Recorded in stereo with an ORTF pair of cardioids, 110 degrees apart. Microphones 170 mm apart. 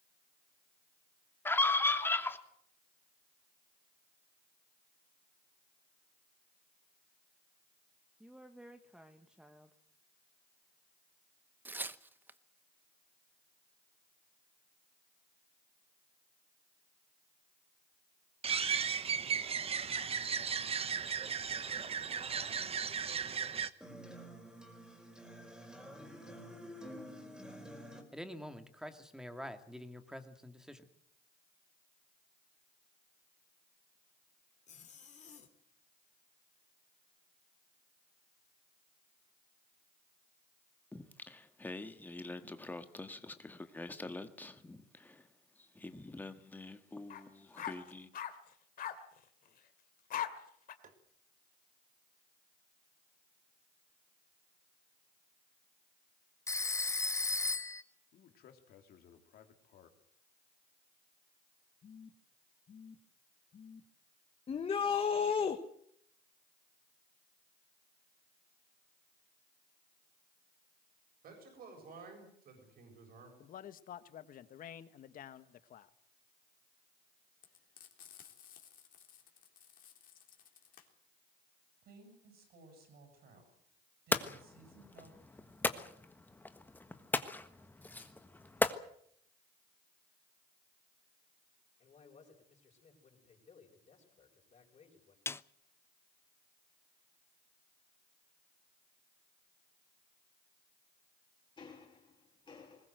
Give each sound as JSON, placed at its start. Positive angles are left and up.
{"t": 1.4, "sound": "a scream", "azimuth_deg": 15, "distance_m": 2.5}
{"t": 8.2, "sound": "a woman speaking", "azimuth_deg": -5, "distance_m": 1.5}
{"t": 11.7, "sound": "tearing paper", "azimuth_deg": -10, "distance_m": 0.9}
{"t": 18.4, "sound": "a bird", "azimuth_deg": -35, "distance_m": 1.1}
{"t": 23.8, "sound": "a guitar", "azimuth_deg": -5, "distance_m": 4.5}
{"t": 28.1, "sound": "a man speaking", "azimuth_deg": -5, "distance_m": 2.5}
{"t": 34.7, "sound": "a zipper", "azimuth_deg": 45, "distance_m": 3.5}
{"t": 40.9, "sound": "singing", "azimuth_deg": 10, "distance_m": 1.5}
{"t": 47.1, "sound": "a dog barking", "azimuth_deg": 60, "distance_m": 2.0}
{"t": 50.8, "sound": "tapping", "azimuth_deg": -50, "distance_m": 2.5}
{"t": 56.5, "sound": "a phone ringing", "azimuth_deg": 15, "distance_m": 1.0}
{"t": 58.1, "sound": "a man speaking", "azimuth_deg": 65, "distance_m": 3.5}
{"t": 61.8, "sound": "a phone buzzing", "azimuth_deg": 45, "distance_m": 2.0}
{"t": 64.5, "sound": "a shout", "azimuth_deg": 35, "distance_m": 1.5}
{"t": 71.2, "sound": "a man speaking", "azimuth_deg": -60, "distance_m": 7.5}
{"t": 73.4, "sound": "a man speaking", "azimuth_deg": 55, "distance_m": 1.6}
{"t": 77.4, "sound": "frying", "azimuth_deg": 55, "distance_m": 3.5}
{"t": 81.8, "sound": "a woman speaking", "azimuth_deg": -70, "distance_m": 9.0}
{"t": 84.1, "sound": "hammering", "azimuth_deg": 10, "distance_m": 1.5}
{"t": 87.8, "sound": "tearing paper", "azimuth_deg": 10, "distance_m": 3.0}
{"t": 91.8, "sound": "a man speaking", "azimuth_deg": 40, "distance_m": 6.5}
{"t": 95.3, "sound": "a snare drum", "azimuth_deg": 15, "distance_m": 0.6}
{"t": 101.6, "sound": "ticking", "azimuth_deg": 30, "distance_m": 5.0}